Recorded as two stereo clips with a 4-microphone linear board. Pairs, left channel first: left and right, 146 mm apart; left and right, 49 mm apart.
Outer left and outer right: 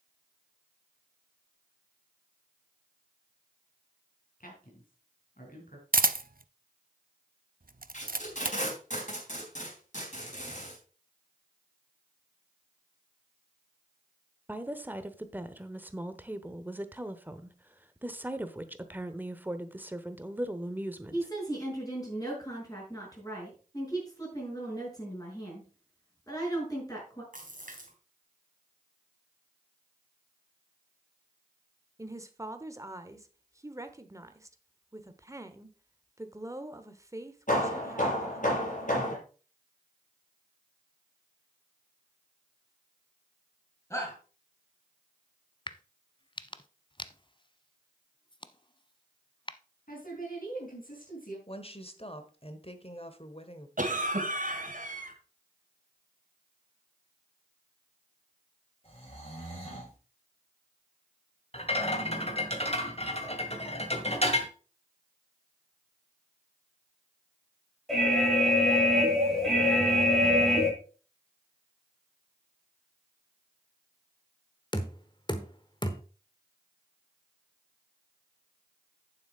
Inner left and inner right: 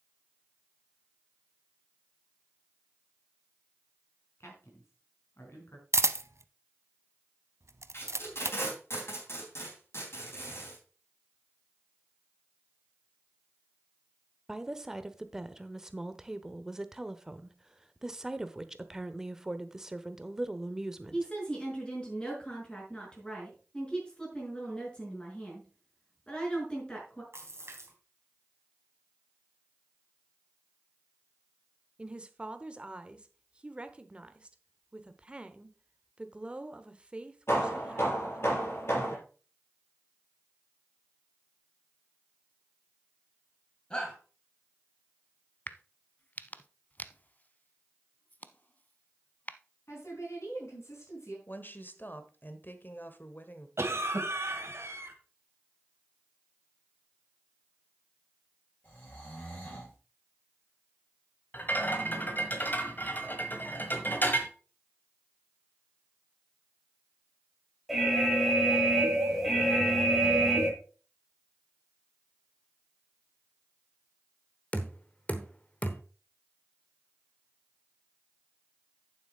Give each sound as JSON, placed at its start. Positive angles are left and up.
{"t": 4.4, "sound": "a man speaking", "side_deg": 70, "distance_m": 4.0}
{"t": 5.9, "sound": "a camera shutter", "side_deg": -75, "distance_m": 0.6}
{"t": 7.9, "sound": "tape being pulled", "side_deg": 60, "distance_m": 3.5}
{"t": 14.5, "sound": "a woman speaking", "side_deg": -15, "distance_m": 0.9}
{"t": 21.1, "sound": "a woman speaking", "side_deg": 25, "distance_m": 5.0}
{"t": 27.3, "sound": "a splash", "side_deg": -70, "distance_m": 3.5}
{"t": 32.0, "sound": "a woman speaking", "side_deg": -20, "distance_m": 0.9}
{"t": 37.5, "sound": "hammering", "side_deg": 65, "distance_m": 5.0}
{"t": 43.9, "sound": "a shout", "side_deg": 15, "distance_m": 3.5}
{"t": 45.7, "sound": "a crack", "side_deg": 35, "distance_m": 0.5}
{"t": 49.9, "sound": "a woman speaking", "side_deg": 75, "distance_m": 4.5}
{"t": 51.5, "sound": "a woman speaking", "side_deg": 40, "distance_m": 1.2}
{"t": 53.8, "sound": "a cough", "side_deg": -65, "distance_m": 2.5}
{"t": 58.8, "sound": "snoring", "side_deg": 45, "distance_m": 6.5}
{"t": 61.5, "sound": "a rattle", "side_deg": 45, "distance_m": 1.6}
{"t": 67.9, "sound": "an alarm", "side_deg": 5, "distance_m": 2.5}
{"t": 74.7, "sound": "knocking", "side_deg": 30, "distance_m": 1.0}